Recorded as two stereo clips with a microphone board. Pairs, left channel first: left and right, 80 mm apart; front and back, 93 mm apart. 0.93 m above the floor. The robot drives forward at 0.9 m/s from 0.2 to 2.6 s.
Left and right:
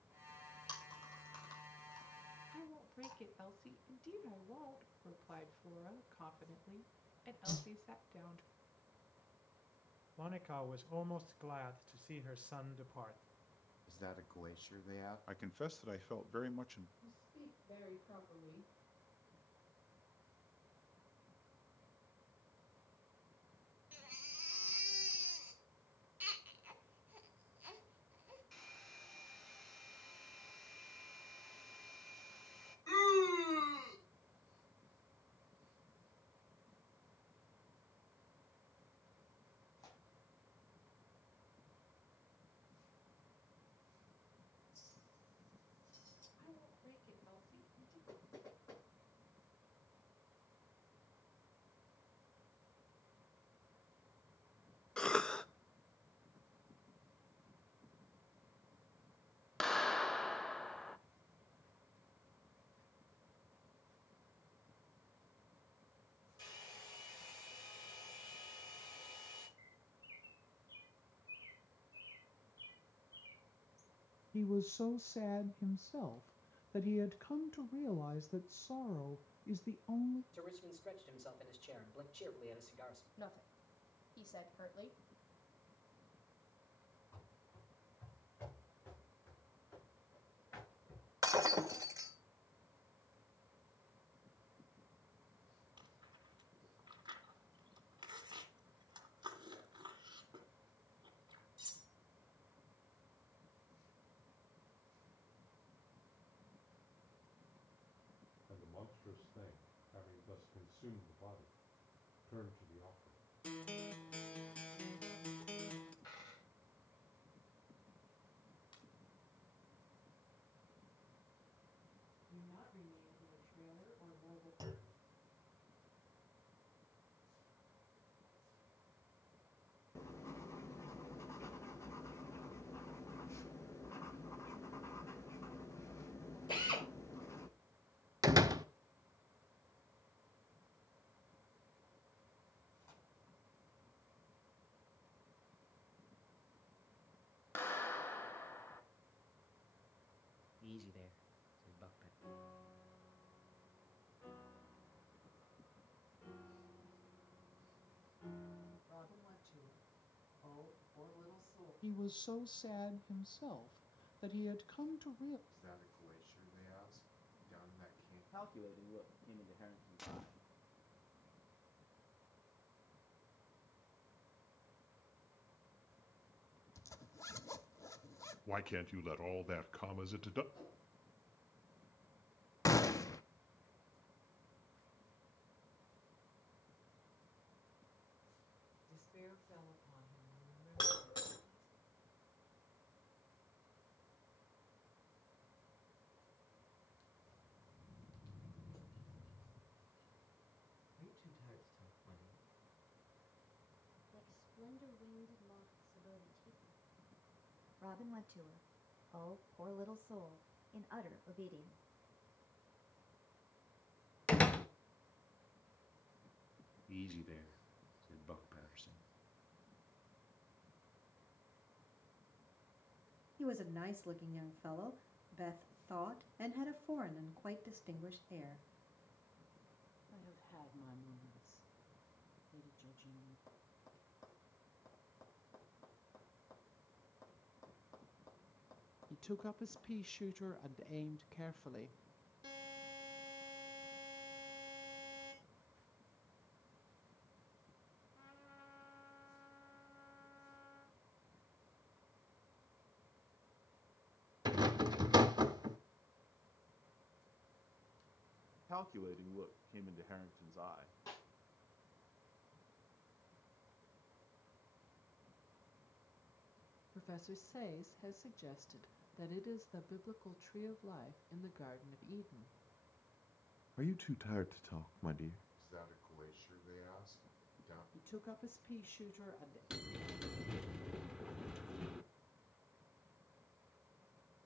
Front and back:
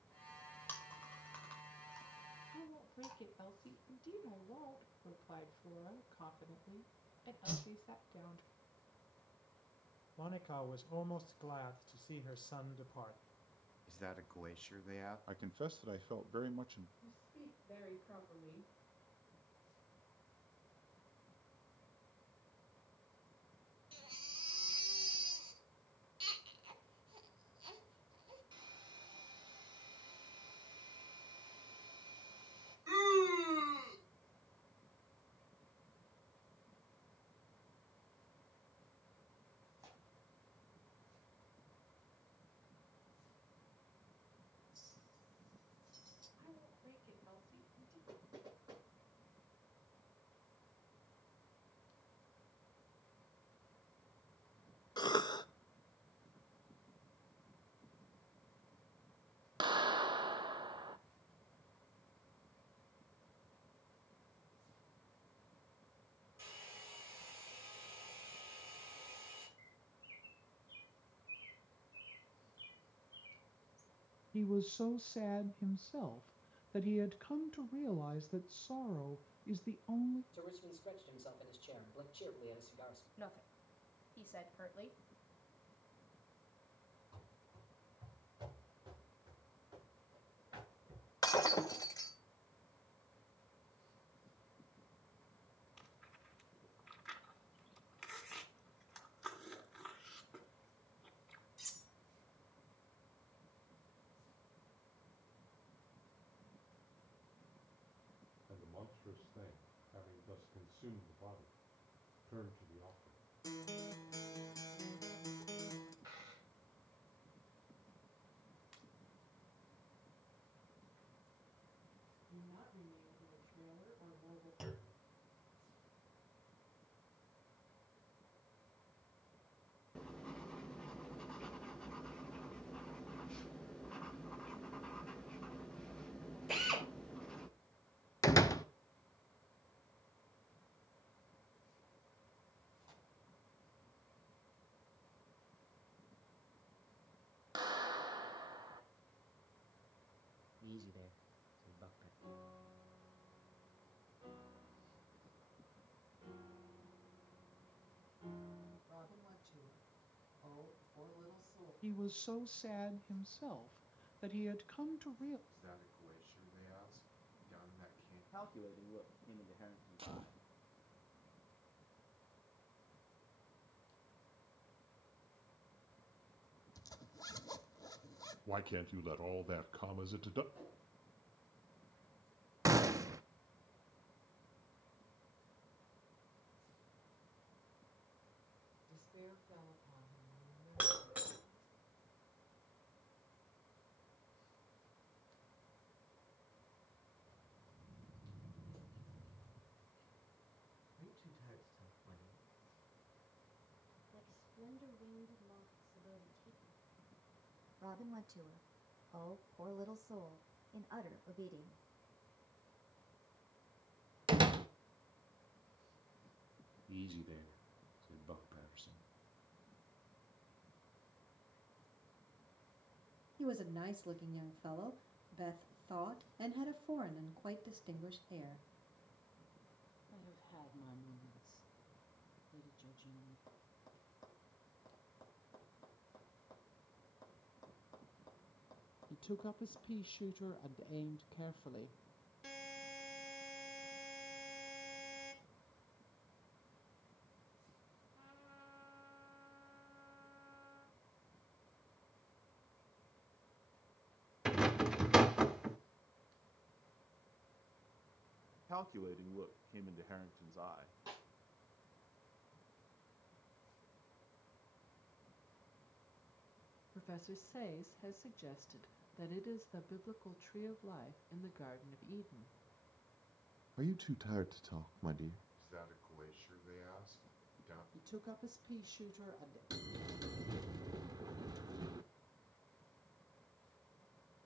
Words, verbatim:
"I won't break it, Elsie, indeed I won't," replied Flora confidently, and Elsie sat down. Monica was almost glad to see her son depart. "Is that a glacier?" they asked. I confess that I felt very much in... "You speak very properly." He was so sad himself that he had come to realize that sorrow is the only... Sir Richmond stretched himself in his chair and blinked cheerfully at his cigar. "Nothing," he said curtly. And the monstrous thing, having thus consumed the body, turned to the offering. "Do not remain in your trailer or more than..." "Easy there," said Buckbeak. Robin went to her. Oh, poor little soul. He was so sad himself that he had come to realize... "Is that a glacier?" they asked. "Down in that canyon?" Calculating what came into Harrington's eye. "Why can't you let all that come as it does?" Despair fell upon him and he remembered. Are you too tired to talk, Gwendolyn? Like splendor-winged moths above a teepee. Robin went to her, oh, poor little soul, in utter obedience. "Easy there," said Buck Patterson. He was a nice-looking young fellow, Beth thought, and had a foreign and quite distinguished air. "I have had my moments, Lady Georgina." He took up his pea shooter and aimed carefully. A calculating look came into Harrington's eye. Professor Sayce has suggested that it is the biblical tree of life in the Garden of Eden. "Are you too tired to talk, my dear?" "Is that a glacier?" they asked. Down. He took up his pea shooter and...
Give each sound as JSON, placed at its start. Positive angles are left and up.
{"t": 0.7, "sound": "chewing", "azimuth_deg": 70, "distance_m": 4.5}
{"t": 2.5, "sound": "a woman speaking", "azimuth_deg": 10, "distance_m": 1.5}
{"t": 7.5, "sound": "a whoosh", "azimuth_deg": 110, "distance_m": 1.7}
{"t": 10.2, "sound": "a man speaking", "azimuth_deg": -20, "distance_m": 1.3}
{"t": 13.9, "sound": "a man speaking", "azimuth_deg": 80, "distance_m": 1.2}
{"t": 15.3, "sound": "a man speaking", "azimuth_deg": 175, "distance_m": 0.5}
{"t": 17.0, "sound": "a woman speaking", "azimuth_deg": 75, "distance_m": 3.5}
{"t": 23.9, "sound": "a baby crying", "azimuth_deg": -160, "distance_m": 1.4}
{"t": 28.5, "sound": "a hair dryer", "azimuth_deg": 175, "distance_m": 1.4}
{"t": 32.9, "sound": "a scream", "azimuth_deg": 130, "distance_m": 5.0}
{"t": 39.8, "sound": "tearing paper", "azimuth_deg": 125, "distance_m": 6.0}
{"t": 44.7, "sound": "a clink", "azimuth_deg": 140, "distance_m": 8.0}
{"t": 46.4, "sound": "a woman speaking", "azimuth_deg": 125, "distance_m": 4.5}
{"t": 48.1, "sound": "knocking", "azimuth_deg": 135, "distance_m": 8.0}
{"t": 55.0, "sound": "a cough", "azimuth_deg": 10, "distance_m": 0.6}
{"t": 59.6, "sound": "a clap", "azimuth_deg": 170, "distance_m": 0.6}
{"t": 66.4, "sound": "a hair dryer", "azimuth_deg": 125, "distance_m": 9.5}
{"t": 69.6, "sound": "a bird", "azimuth_deg": -45, "distance_m": 1.4}
{"t": 74.3, "sound": "a woman speaking", "azimuth_deg": 65, "distance_m": 0.7}
{"t": 80.3, "sound": "a man speaking", "azimuth_deg": 15, "distance_m": 3.0}
{"t": 83.2, "sound": "a woman speaking", "azimuth_deg": 65, "distance_m": 1.8}
{"t": 87.1, "sound": "running footsteps", "azimuth_deg": 145, "distance_m": 9.0}
{"t": 91.2, "sound": "breaking glass", "azimuth_deg": -45, "distance_m": 1.5}
{"t": 95.8, "sound": "chewing", "azimuth_deg": -90, "distance_m": 2.5}
{"t": 101.6, "sound": "cutlery clinking", "azimuth_deg": -90, "distance_m": 1.4}
{"t": 108.5, "sound": "a man speaking", "azimuth_deg": 130, "distance_m": 3.0}
{"t": 113.4, "sound": "a guitar", "azimuth_deg": 20, "distance_m": 0.9}
{"t": 116.0, "sound": "a dropped coin", "azimuth_deg": 130, "distance_m": 5.5}
{"t": 118.7, "sound": "a ringtone", "azimuth_deg": 95, "distance_m": 4.0}
{"t": 122.3, "sound": "a woman speaking", "azimuth_deg": 155, "distance_m": 6.0}
{"t": 124.6, "sound": "a clunk", "azimuth_deg": -95, "distance_m": 1.2}
{"t": 129.9, "sound": "writing", "azimuth_deg": 75, "distance_m": 1.1}
{"t": 136.5, "sound": "a drill", "azimuth_deg": 95, "distance_m": 4.5}
{"t": 138.2, "sound": "a door slam", "azimuth_deg": -50, "distance_m": 0.8}
{"t": 142.7, "sound": "tearing paper", "azimuth_deg": 145, "distance_m": 8.0}
{"t": 147.6, "sound": "a clap", "azimuth_deg": 145, "distance_m": 1.2}
{"t": 150.6, "sound": "a man speaking", "azimuth_deg": -175, "distance_m": 1.1}
{"t": 152.2, "sound": "a piano", "azimuth_deg": 150, "distance_m": 5.5}
{"t": 158.9, "sound": "a woman speaking", "azimuth_deg": 140, "distance_m": 8.0}
{"t": 161.8, "sound": "a woman speaking", "azimuth_deg": 75, "distance_m": 1.0}
{"t": 165.5, "sound": "a man speaking", "azimuth_deg": 120, "distance_m": 8.5}
{"t": 168.3, "sound": "a man speaking", "azimuth_deg": 55, "distance_m": 1.4}
{"t": 170.0, "sound": "a gunshot", "azimuth_deg": 180, "distance_m": 0.6}
{"t": 176.8, "sound": "a zipper", "azimuth_deg": 45, "distance_m": 0.7}
{"t": 178.5, "sound": "a man speaking", "azimuth_deg": -170, "distance_m": 0.9}
{"t": 180.5, "sound": "a whoosh", "azimuth_deg": 110, "distance_m": 6.5}
{"t": 182.7, "sound": "a gunshot", "azimuth_deg": 130, "distance_m": 0.5}
{"t": 188.9, "sound": "a woman speaking", "azimuth_deg": 145, "distance_m": 4.0}
{"t": 190.8, "sound": "breaking glass", "azimuth_deg": 105, "distance_m": 2.5}
{"t": 197.2, "sound": "footsteps", "azimuth_deg": 135, "distance_m": 5.5}
{"t": 201.0, "sound": "a man speaking", "azimuth_deg": 130, "distance_m": 9.0}
{"t": 204.1, "sound": "a woman speaking", "azimuth_deg": 130, "distance_m": 8.5}
{"t": 207.8, "sound": "a woman speaking", "azimuth_deg": -150, "distance_m": 1.1}
{"t": 214.3, "sound": "a door slam", "azimuth_deg": 160, "distance_m": 1.0}
{"t": 216.9, "sound": "a man speaking", "azimuth_deg": 165, "distance_m": 1.5}
{"t": 223.4, "sound": "a woman speaking", "azimuth_deg": -155, "distance_m": 1.7}
{"t": 230.1, "sound": "a woman speaking", "azimuth_deg": 35, "distance_m": 1.6}
{"t": 233.5, "sound": "tapping", "azimuth_deg": 45, "distance_m": 2.0}
{"t": 239.1, "sound": "a woman speaking", "azimuth_deg": 5, "distance_m": 0.5}
{"t": 242.4, "sound": "a buzzer", "azimuth_deg": -90, "distance_m": 2.5}
{"t": 248.1, "sound": "a trumpet", "azimuth_deg": 130, "distance_m": 8.0}
{"t": 254.4, "sound": "a rattle", "azimuth_deg": -100, "distance_m": 0.9}
{"t": 258.7, "sound": "a man speaking", "azimuth_deg": -130, "distance_m": 0.7}
{"t": 261.1, "sound": "a snare drum", "azimuth_deg": 135, "distance_m": 6.5}
{"t": 266.9, "sound": "a woman speaking", "azimuth_deg": 55, "distance_m": 1.1}
{"t": 273.8, "sound": "a man speaking", "azimuth_deg": 145, "distance_m": 0.7}
{"t": 275.6, "sound": "a man speaking", "azimuth_deg": 105, "distance_m": 3.5}
{"t": 277.9, "sound": "a woman speaking", "azimuth_deg": 145, "distance_m": 1.6}
{"t": 279.7, "sound": "a bell", "azimuth_deg": -165, "distance_m": 0.7}